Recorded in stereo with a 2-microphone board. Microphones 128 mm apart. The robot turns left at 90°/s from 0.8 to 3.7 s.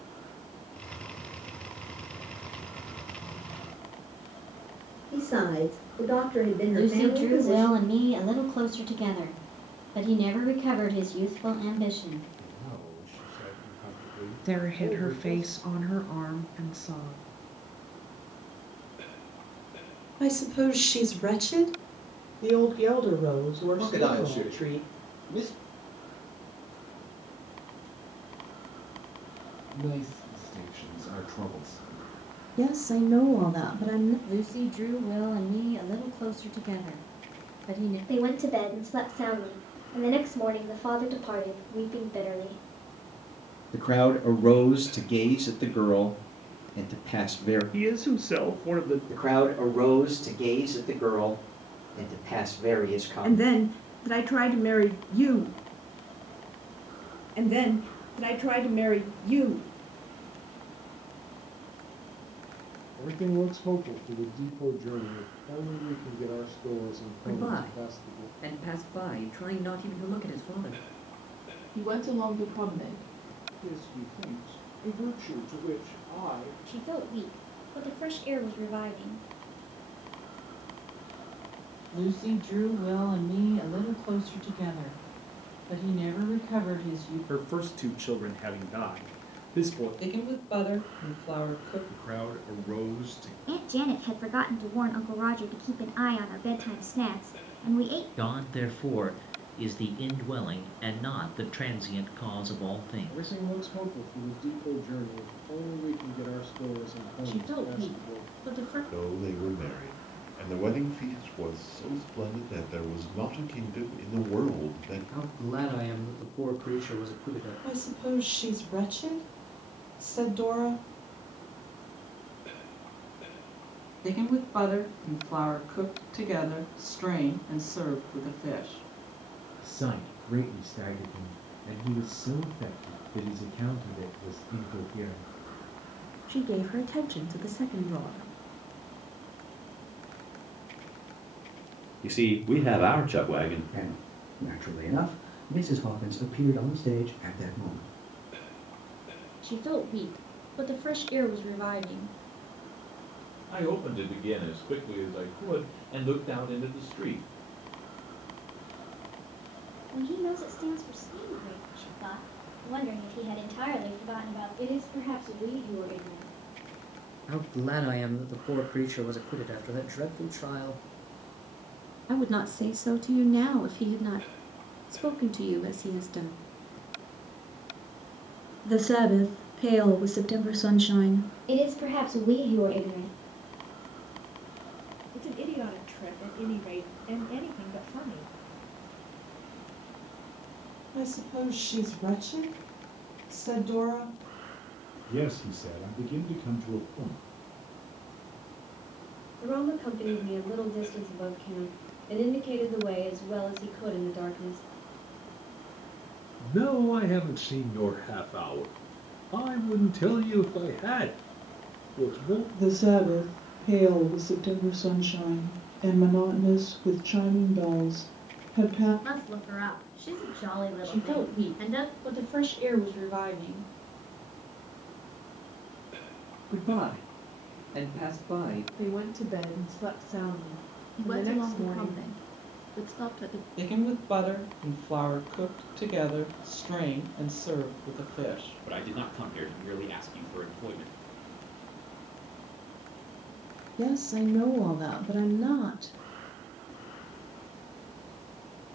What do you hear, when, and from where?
5.1 s a woman speaking: 15° right (ahead or behind), 2.5 m
6.7 s a woman speaking: 40° right (ahead or behind), 3 m
12.4 s a man speaking: 65° right (ahead or behind), 5 m
14.4 s a woman speaking: centre (ahead or behind), 1.3 m
20.2 s a woman speaking: 5° left (ahead or behind), 2 m
22.4 s a woman speaking: 70° right (ahead or behind), 5 m
23.8 s a man speaking: 70° right (ahead or behind), 6 m
29.7 s a man speaking: 30° right (ahead or behind), 3 m
32.6 s a woman speaking: 30° right (ahead or behind), 1.6 m
34.3 s a woman speaking: 25° right (ahead or behind), 2.5 m
38.1 s a woman speaking: 20° right (ahead or behind), 3.5 m
43.7 s a man speaking: 40° left (ahead or behind), 1.5 m
47.7 s a man speaking: 5° right (ahead or behind), 1.9 m
49.1 s a man speaking: 20° right (ahead or behind), 4 m
53.2 s a woman speaking: 20° left (ahead or behind), 1.5 m
57.4 s a woman speaking: 55° right (ahead or behind), 2 m
63.0 s a man speaking: 30° right (ahead or behind), 2 m
67.2 s a man speaking: 20° left (ahead or behind), 1.7 m
71.8 s a woman speaking: 75° right (ahead or behind), 5 m
73.6 s a woman speaking: 65° right (ahead or behind), 5 m
76.7 s a woman speaking: 55° right (ahead or behind), 2.5 m
81.9 s a woman speaking: 45° right (ahead or behind), 4 m
87.3 s a man speaking: 25° right (ahead or behind), 2 m
90.0 s a woman speaking: 45° left (ahead or behind), 2.5 m
91.9 s a man speaking: centre (ahead or behind), 1.5 m
93.5 s a woman speaking: 15° right (ahead or behind), 1.2 m
98.2 s a man speaking: 10° left (ahead or behind), 1.3 m
103.1 s a man speaking: 35° left (ahead or behind), 1.8 m
107.2 s a woman speaking: 40° right (ahead or behind), 1.9 m
108.9 s a man speaking: centre (ahead or behind), 2.5 m
115.1 s a man speaking: 5° right (ahead or behind), 3.5 m
117.6 s a woman speaking: 10° right (ahead or behind), 3 m
124.0 s a woman speaking: 10° right (ahead or behind), 4 m
129.6 s a man speaking: 35° right (ahead or behind), 1.4 m
136.3 s a woman speaking: 20° right (ahead or behind), 1.4 m
142.0 s a man speaking: 15° right (ahead or behind), 2.5 m
143.7 s a man speaking: 65° right (ahead or behind), 4 m
149.4 s a woman speaking: 40° right (ahead or behind), 1.8 m
153.5 s a man speaking: 60° right (ahead or behind), 3 m
159.9 s a woman speaking: 45° right (ahead or behind), 3.5 m
164.6 s a woman speaking: 30° right (ahead or behind), 3.5 m
167.3 s a man speaking: 25° right (ahead or behind), 1.5 m
172.1 s a woman speaking: 35° right (ahead or behind), 1.3 m
178.7 s a woman speaking: 5° right (ahead or behind), 1.4 m
181.5 s a woman speaking: 70° right (ahead or behind), 3.5 m
185.1 s a woman speaking: 60° right (ahead or behind), 2.5 m
190.9 s a woman speaking: 60° right (ahead or behind), 4.5 m
195.1 s a man speaking: 40° right (ahead or behind), 3.5 m
199.4 s a woman speaking: 5° right (ahead or behind), 3 m
206.4 s a man speaking: 25° left (ahead or behind), 1.2 m
212.5 s a woman speaking: 30° right (ahead or behind), 2.5 m
219.0 s a woman speaking: 10° left (ahead or behind), 1.7 m
220.8 s a woman speaking: 35° right (ahead or behind), 4 m
226.5 s a man speaking: 60° right (ahead or behind), 4.5 m
228.8 s a woman speaking: 30° right (ahead or behind), 2.5 m
231.0 s a woman speaking: 15° left (ahead or behind), 1.2 m
233.6 s a woman speaking: 45° right (ahead or behind), 2.5 m
238.7 s a man speaking: 60° right (ahead or behind), 3 m
243.8 s a woman speaking: 30° right (ahead or behind), 1.8 m